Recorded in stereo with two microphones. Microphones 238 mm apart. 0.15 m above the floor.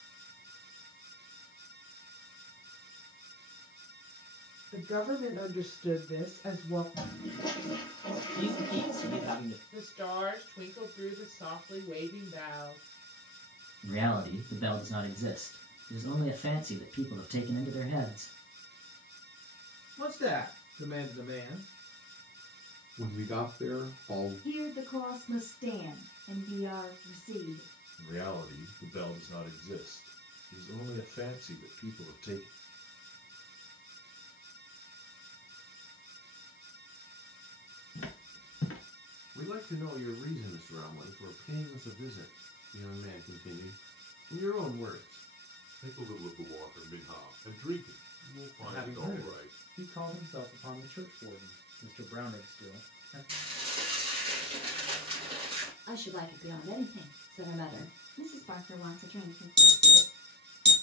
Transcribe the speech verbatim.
The government understood this as well. Easy peasy, he's having it. The stars twinkle through the softly waving boughs. In reality, the bell does not exist. It is only a fancy that people have taken into their heads. What's that? Demanded the man. When we got there, all... Here the cross must stand, and we are received. In reality, the bell does not exist. It is only a fancy that people have taken. We'd like to know your reason, Mister Omlin, for paying us a visit, the young man continued. In your own words. Take a little of the water, Minha, and drink it. You will find it all right. He called himself upon the church warden, Mister Brownrigg still. I should like it beyond anything, said her mother. Missus Barker wants a drink.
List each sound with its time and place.
4.7 s a woman speaking: 35° right (ahead or behind), 1.7 m; by 6.8 s 10° left (ahead or behind), 1.6 m
6.9 s a toilet flushing: 20° left (ahead or behind), 1.2 m
8.4 s a man speaking: 30° left (ahead or behind), 1.3 m
9.7 s a woman speaking: 15° right (ahead or behind), 2.5 m
13.8 s a man speaking: 10° left (ahead or behind), 2.5 m
20.0 s a man speaking: 50° right (ahead or behind), 2 m
23.0 s a man speaking: centre (ahead or behind), 2.5 m
24.4 s a woman speaking: 20° left (ahead or behind), 2 m
28.0 s a man speaking: 40° left (ahead or behind), 2.5 m
38.0 s footsteps: 65° left (ahead or behind), 1.3 m
39.4 s a man speaking: centre (ahead or behind), 1.1 m
45.8 s a man speaking: 15° right (ahead or behind), 1.2 m
48.6 s a man speaking: 5° right (ahead or behind), 1.8 m
53.3 s dishes clattering: 25° right (ahead or behind), 1.9 m
55.9 s a woman speaking: 45° right (ahead or behind), 2 m
58.2 s a woman speaking: 25° left (ahead or behind), 1.4 m
59.6 s an alarm: 50° right (ahead or behind), 1.4 m